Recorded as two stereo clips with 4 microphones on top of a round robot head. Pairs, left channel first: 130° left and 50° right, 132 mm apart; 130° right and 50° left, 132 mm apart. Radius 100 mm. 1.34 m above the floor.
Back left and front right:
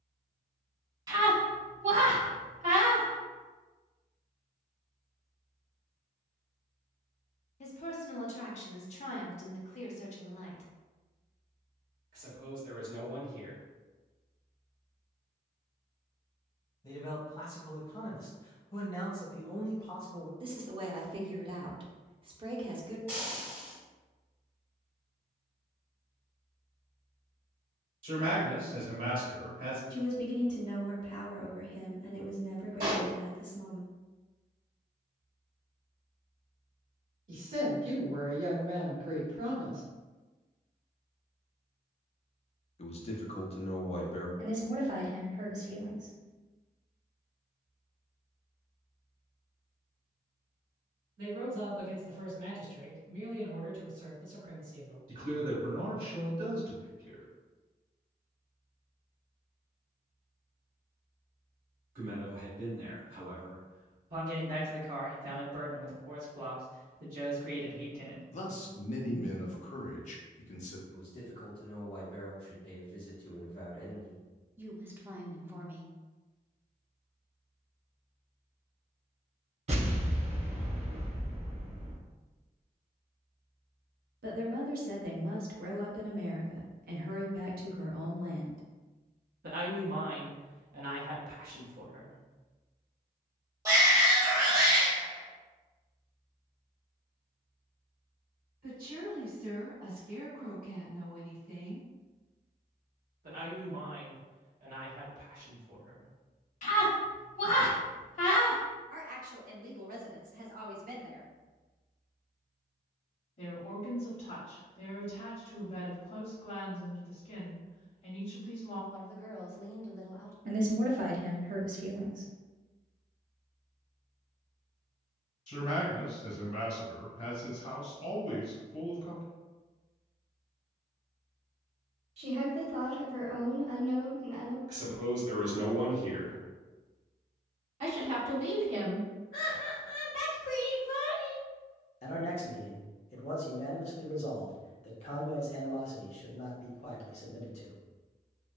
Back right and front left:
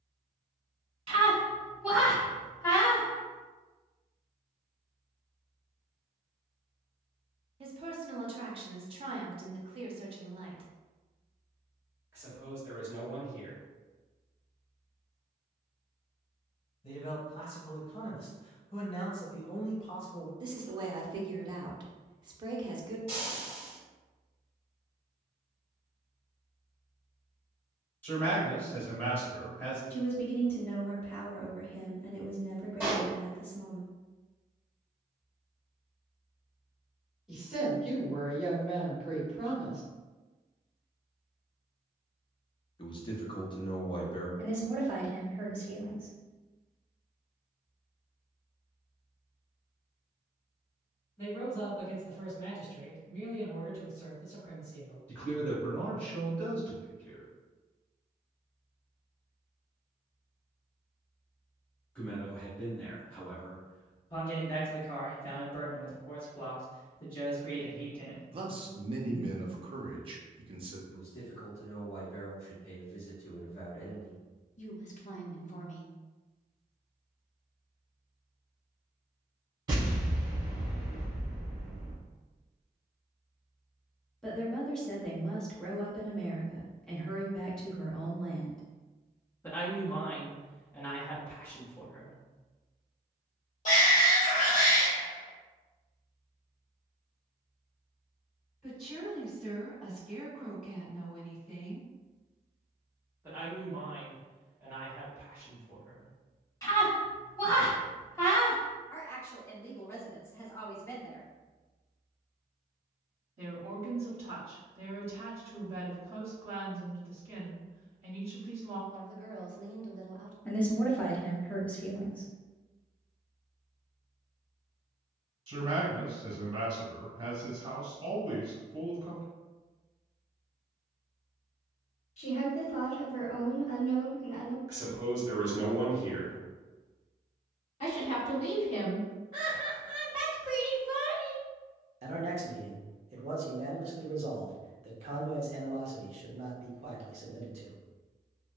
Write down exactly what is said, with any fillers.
ค่ะว้าค่ะ His personal attractions triumphed in the clear, searching light. Suppose there is no one here. They developed classical economists who announced that the only possible... This is the way I figure it out. Sprague has good... Sir Magnus, as the master, has... She was beginning to know her power over him, and it was never greater than at this moment. He said you were a young man of great promise. It was difficult to know Whitebear. And this mortified him and hurt his feelings. They rose up against the first magistrate, merely in order to assert the supremacy of Oak. Declare that Bernard Shaw does depict here. Goumello had been there, however. Upon getting back to the car, he found it burdened with quartz blocks that Joe's greed had heaped in it. Thus, many men of courage, he considered. It was difficult to know why Barrow should pay a visit to an avowed enemy. You must find them for me. But their mother said they must grow up in America and hurry back to her own land. But I knew mine, and I had a passion for her. But surely, sir, a scarecrow can't know anything. But I knew mine, and I had a passion for her. Ha! Wah! Ha! Our actual and legal residence has always been there. They are organs of touch. They are attached to a bed of close glands under the skin, and each of these long... One of the girls leaned a little out. And this mortified him and hurt his feelings. Sir Magnus, as ambassador, has his house always full of company. She hugged the thought of her own unknown metal. Suppose there is no one here. I should have to leave him. That's pretty funny. At our next meeting, it was unanimously resolved that Conway's animosity should not be quietly submitted to.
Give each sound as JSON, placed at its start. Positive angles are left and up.
{"t": 1.1, "sound": "a scream", "azimuth_deg": 10, "distance_m": 0.9}
{"t": 7.6, "sound": "a woman speaking", "azimuth_deg": 95, "distance_m": 0.7}
{"t": 12.1, "sound": "a man speaking", "azimuth_deg": -25, "distance_m": 1.2}
{"t": 16.8, "sound": "a man speaking", "azimuth_deg": -175, "distance_m": 1.2}
{"t": 20.4, "sound": "a woman speaking", "azimuth_deg": -5, "distance_m": 0.7}
{"t": 23.1, "sound": "frying", "azimuth_deg": 20, "distance_m": 1.3}
{"t": 28.0, "sound": "a man speaking", "azimuth_deg": -55, "distance_m": 1.5}
{"t": 29.9, "sound": "a woman speaking", "azimuth_deg": 165, "distance_m": 1.0}
{"t": 32.8, "sound": "a pop", "azimuth_deg": -30, "distance_m": 1.2}
{"t": 37.3, "sound": "a woman speaking", "azimuth_deg": -40, "distance_m": 1.2}
{"t": 42.8, "sound": "a man speaking", "azimuth_deg": 175, "distance_m": 0.6}
{"t": 44.4, "sound": "a woman speaking", "azimuth_deg": -25, "distance_m": 1.2}
{"t": 51.2, "sound": "a man speaking", "azimuth_deg": -60, "distance_m": 1.5}
{"t": 55.1, "sound": "a man speaking", "azimuth_deg": -55, "distance_m": 1.5}
{"t": 62.0, "sound": "a man speaking", "azimuth_deg": -50, "distance_m": 1.5}
{"t": 64.1, "sound": "a man speaking", "azimuth_deg": -75, "distance_m": 1.0}
{"t": 68.3, "sound": "a man speaking", "azimuth_deg": 100, "distance_m": 0.6}
{"t": 70.9, "sound": "a man speaking", "azimuth_deg": -170, "distance_m": 0.8}
{"t": 74.6, "sound": "a woman speaking", "azimuth_deg": -120, "distance_m": 0.6}
{"t": 79.7, "sound": "an explosion", "azimuth_deg": -10, "distance_m": 0.9}
{"t": 84.2, "sound": "a woman speaking", "azimuth_deg": -45, "distance_m": 0.7}
{"t": 89.4, "sound": "a woman speaking", "azimuth_deg": -60, "distance_m": 0.8}
{"t": 93.7, "sound": "a shout", "azimuth_deg": -115, "distance_m": 0.9}
{"t": 98.6, "sound": "a woman speaking", "azimuth_deg": -45, "distance_m": 1.4}
{"t": 103.2, "sound": "a woman speaking", "azimuth_deg": -25, "distance_m": 1.1}
{"t": 106.6, "sound": "a scream", "azimuth_deg": 160, "distance_m": 1.0}
{"t": 108.9, "sound": "a woman speaking", "azimuth_deg": -60, "distance_m": 0.8}
{"t": 113.4, "sound": "a woman speaking", "azimuth_deg": 90, "distance_m": 0.8}
{"t": 118.9, "sound": "a woman speaking", "azimuth_deg": 60, "distance_m": 0.7}
{"t": 120.5, "sound": "a woman speaking", "azimuth_deg": -55, "distance_m": 0.6}
{"t": 125.5, "sound": "a man speaking", "azimuth_deg": 105, "distance_m": 1.1}
{"t": 132.2, "sound": "a woman speaking", "azimuth_deg": -90, "distance_m": 1.1}
{"t": 134.7, "sound": "a man speaking", "azimuth_deg": -15, "distance_m": 1.2}
{"t": 137.8, "sound": "a woman speaking", "azimuth_deg": -90, "distance_m": 1.1}
{"t": 139.3, "sound": "laughter", "azimuth_deg": 110, "distance_m": 0.6}
{"t": 142.0, "sound": "a man speaking", "azimuth_deg": 90, "distance_m": 0.6}